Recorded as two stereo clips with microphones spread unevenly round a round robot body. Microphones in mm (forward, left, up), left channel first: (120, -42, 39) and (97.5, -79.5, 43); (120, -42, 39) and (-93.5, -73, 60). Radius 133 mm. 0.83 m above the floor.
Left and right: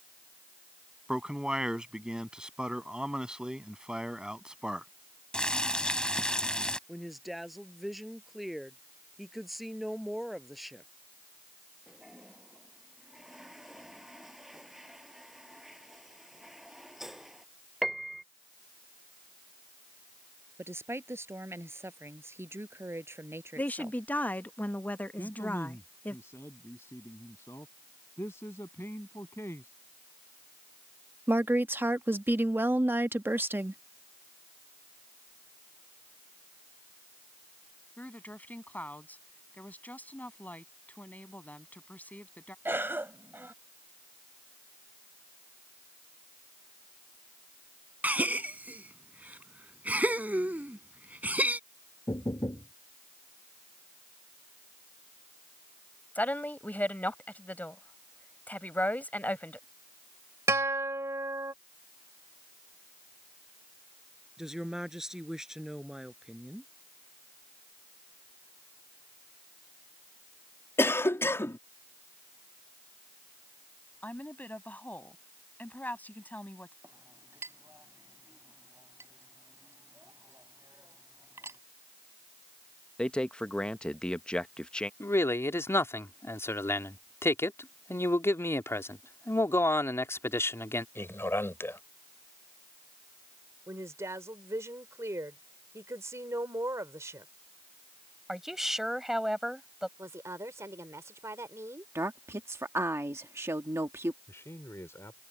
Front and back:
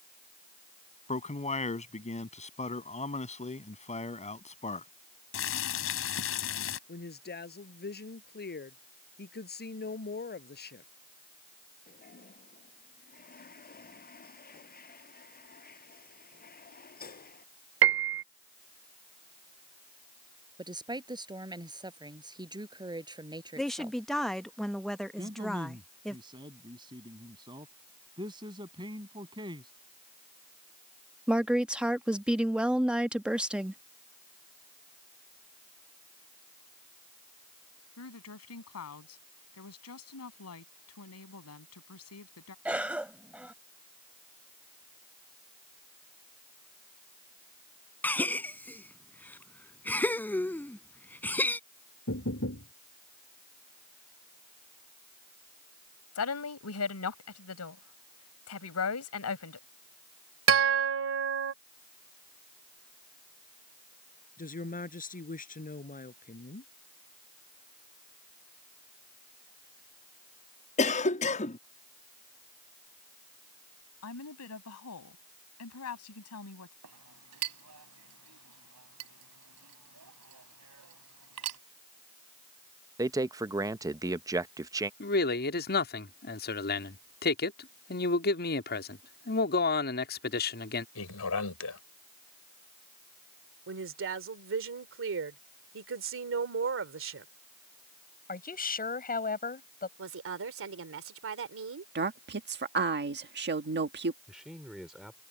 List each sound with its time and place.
1.1 s a man speaking: 50° right
5.3 s boiling: 15° right
6.9 s a woman speaking: 35° right
11.9 s a toilet flushing: 40° right
17.8 s a piano: 150° left
20.6 s a woman speaking: 100° right
23.6 s a woman speaking: 90° left
25.2 s a man speaking: 115° left
31.3 s a woman speaking: 85° right
38.0 s a woman speaking: 5° left
42.6 s a cough: 90° right
48.0 s a gasp: 75° right
52.1 s knocking: 50° left
56.1 s a woman speaking: 5° left
60.5 s a guitar: 150° right
64.4 s a woman speaking: 45° right
70.8 s a cough: 65° left
74.0 s a woman speaking: 5° left
76.8 s a clink: straight behind
83.0 s a man speaking: 110° left
85.0 s a man speaking: 55° left
91.0 s a man speaking: 35° left
93.7 s a woman speaking: 145° right
98.3 s a woman speaking: 40° right
100.0 s a woman speaking: 150° right
102.0 s a woman speaking: 135° right
104.3 s a man speaking: 100° left